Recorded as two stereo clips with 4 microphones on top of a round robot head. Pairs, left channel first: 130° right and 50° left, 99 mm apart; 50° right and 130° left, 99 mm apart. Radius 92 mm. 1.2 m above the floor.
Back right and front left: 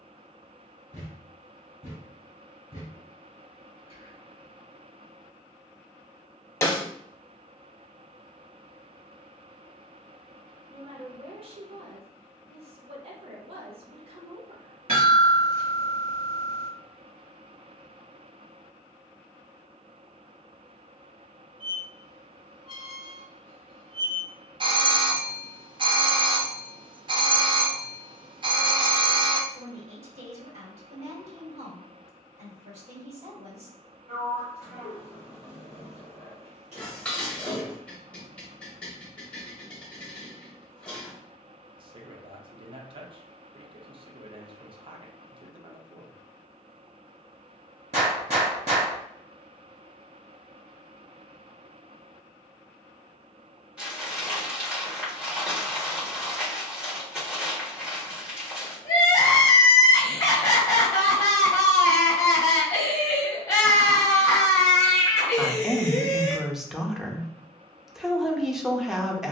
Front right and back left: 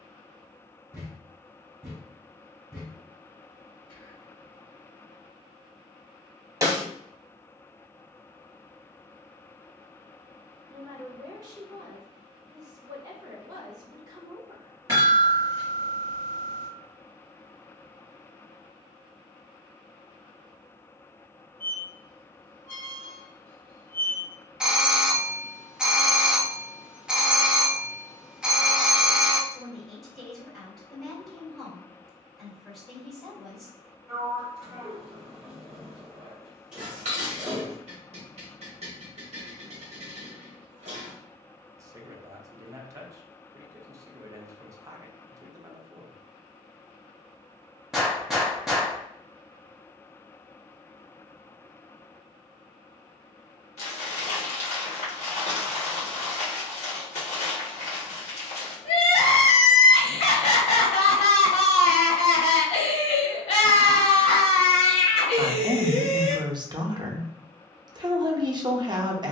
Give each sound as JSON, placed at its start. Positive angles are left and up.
{"t": 0.9, "sound": "a thud", "azimuth_deg": 65, "distance_m": 1.3}
{"t": 3.9, "sound": "whispering", "azimuth_deg": 15, "distance_m": 1.8}
{"t": 6.6, "sound": "a snare drum", "azimuth_deg": 175, "distance_m": 0.8}
{"t": 10.7, "sound": "a woman speaking", "azimuth_deg": 80, "distance_m": 1.0}
{"t": 14.9, "sound": "a chime", "azimuth_deg": 75, "distance_m": 1.7}
{"t": 21.6, "sound": "a squeak", "azimuth_deg": 20, "distance_m": 2.0}
{"t": 24.6, "sound": "a doorbell", "azimuth_deg": 55, "distance_m": 0.6}
{"t": 29.5, "sound": "a woman speaking", "azimuth_deg": 40, "distance_m": 1.9}
{"t": 34.1, "sound": "a sliding door", "azimuth_deg": 50, "distance_m": 0.9}
{"t": 36.8, "sound": "dishes clattering", "azimuth_deg": 150, "distance_m": 0.8}
{"t": 41.8, "sound": "a man speaking", "azimuth_deg": 75, "distance_m": 0.7}
{"t": 47.9, "sound": "a gunshot", "azimuth_deg": 45, "distance_m": 0.6}
{"t": 53.8, "sound": "crumpling", "azimuth_deg": -30, "distance_m": 1.2}
{"t": 58.9, "sound": "crying", "azimuth_deg": -70, "distance_m": 0.8}
{"t": 65.4, "sound": "a woman speaking", "azimuth_deg": 135, "distance_m": 0.7}